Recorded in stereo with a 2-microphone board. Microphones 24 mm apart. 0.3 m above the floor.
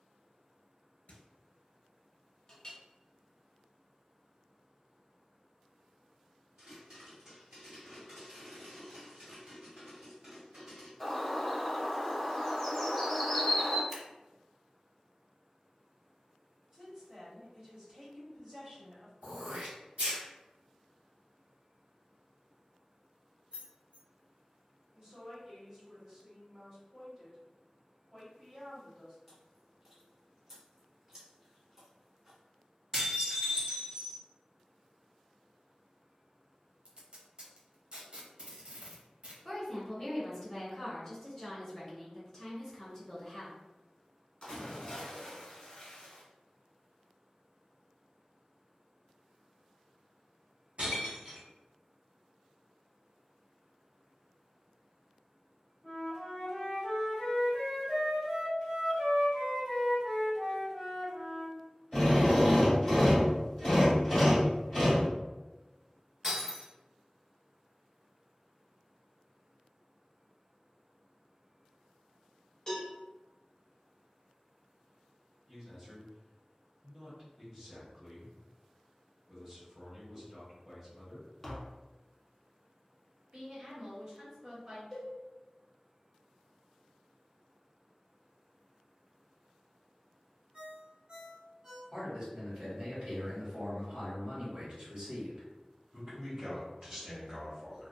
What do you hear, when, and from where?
1.1 s a squeak: 75° left (ahead or behind), 0.6 m
2.5 s a clink: 30° left (ahead or behind), 0.7 m
6.6 s a pop: 40° right (ahead or behind), 1.8 m
11.0 s a bird: 5° left (ahead or behind), 0.9 m
13.9 s scissors: centre (ahead or behind), 0.7 m
16.7 s a woman speaking: 35° right (ahead or behind), 1.5 m
19.2 s throat clearing: 75° right (ahead or behind), 1.0 m
23.5 s keys jangling: 50° right (ahead or behind), 1.4 m
24.9 s a woman speaking: 25° right (ahead or behind), 1.0 m
29.3 s chewing: 15° right (ahead or behind), 1.0 m
32.9 s dishes clattering: 30° right (ahead or behind), 1.1 m
36.9 s tape being pulled: 50° right (ahead or behind), 0.5 m
39.5 s a woman speaking: 10° left (ahead or behind), 1.0 m
44.4 s a splash: 50° left (ahead or behind), 0.8 m
50.8 s breaking glass: 65° right (ahead or behind), 1.4 m
55.8 s a flute: 5° right (ahead or behind), 1.8 m
61.9 s a drill: 15° left (ahead or behind), 1.7 m
66.2 s breaking glass: 20° right (ahead or behind), 1.5 m
72.7 s a cowbell: 25° left (ahead or behind), 1.0 m
75.5 s a man speaking: 20° right (ahead or behind), 0.9 m
81.4 s tapping: 10° left (ahead or behind), 0.5 m
83.3 s a woman speaking: 25° right (ahead or behind), 0.9 m
84.9 s a cowbell: 5° left (ahead or behind), 0.8 m
90.5 s a ringtone: 50° right (ahead or behind), 1.3 m
91.9 s a man speaking: 45° right (ahead or behind), 1.3 m
95.9 s a man speaking: 30° right (ahead or behind), 1.0 m